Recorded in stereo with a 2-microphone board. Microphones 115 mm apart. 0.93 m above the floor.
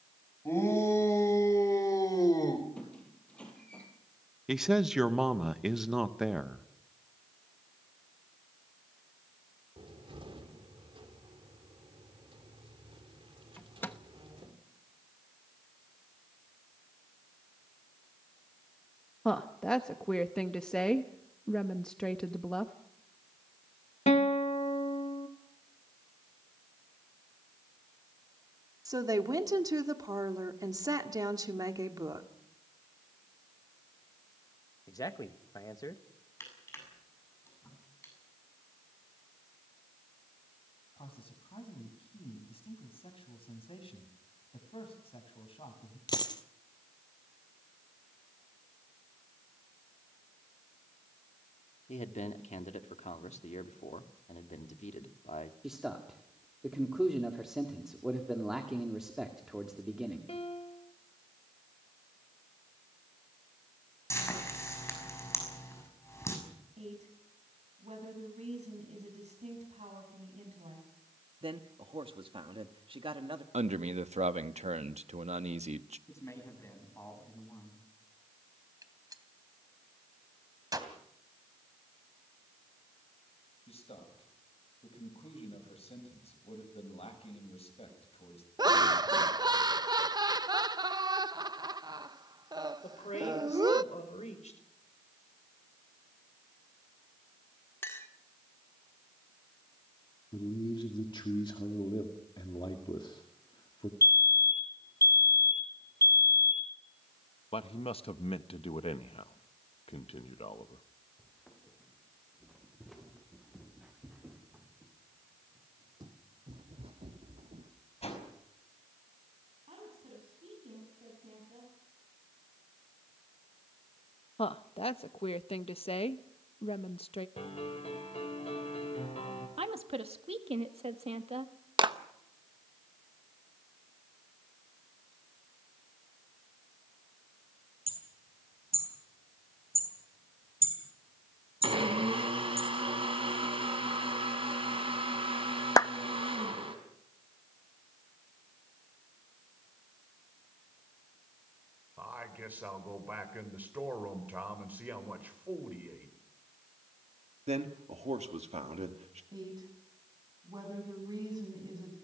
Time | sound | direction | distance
0.5 | a shout | 20° left (ahead or behind) | 6 m
2.8 | a squeak | 10° left (ahead or behind) | 5 m
4.5 | a man speaking | 5° right (ahead or behind) | 1.1 m
9.8 | a cupboard door | 50° right (ahead or behind) | 3 m
13.6 | a microwave | 15° left (ahead or behind) | 1.0 m
19.2 | a woman speaking | 5° left (ahead or behind) | 0.9 m
24.1 | a guitar | 80° left | 1.7 m
28.9 | a woman speaking | 35° right (ahead or behind) | 1.9 m
34.9 | a man speaking | 30° left (ahead or behind) | 1.4 m
36.4 | crushing | 20° left (ahead or behind) | 8 m
41.0 | a man speaking | 55° left (ahead or behind) | 5.5 m
46.1 | a dropped coin | 40° left (ahead or behind) | 1.4 m
51.9 | a man speaking | 80° left | 1.5 m
55.6 | a man speaking | 5° right (ahead or behind) | 2 m
60.3 | a piano | 55° left (ahead or behind) | 1.1 m
64.1 | frying | 25° left (ahead or behind) | 6 m
66.8 | a woman speaking | 75° right (ahead or behind) | 8.5 m
71.4 | a man speaking | 50° right (ahead or behind) | 1.4 m
73.5 | a man speaking | 75° right (ahead or behind) | 1.0 m
76.1 | a man speaking | 25° left (ahead or behind) | 7 m
78.8 | a gunshot | 35° right (ahead or behind) | 2.5 m
83.7 | a man speaking | 60° left (ahead or behind) | 6.5 m
88.6 | laughter | 35° right (ahead or behind) | 0.6 m
92.8 | a woman speaking | 80° left | 4.5 m
97.8 | a clink | 20° left (ahead or behind) | 1.9 m
100.3 | a man speaking | 45° left (ahead or behind) | 2 m
104.0 | a fire alarm | 30° left (ahead or behind) | 3 m
107.5 | a man speaking | 55° left (ahead or behind) | 1.0 m
111.2 | footsteps | 10° left (ahead or behind) | 7.5 m
118.0 | a whoosh | 65° left (ahead or behind) | 5.5 m
119.7 | a woman speaking | 80° right | 7.5 m
124.4 | a woman speaking | 55° left (ahead or behind) | 0.8 m
127.4 | a piano | 65° left (ahead or behind) | 4.5 m
129.6 | a woman speaking | 60° right (ahead or behind) | 1.6 m
131.8 | a clap | 45° right (ahead or behind) | 0.8 m
137.9 | hammering | 55° right (ahead or behind) | 5.5 m
141.6 | a blender | 50° right (ahead or behind) | 3.5 m
145.8 | a clap | 30° left (ahead or behind) | 0.7 m
152.0 | a man speaking | 15° right (ahead or behind) | 3 m
157.5 | a man speaking | 70° right (ahead or behind) | 1.9 m
159.3 | a woman speaking | 35° right (ahead or behind) | 9 m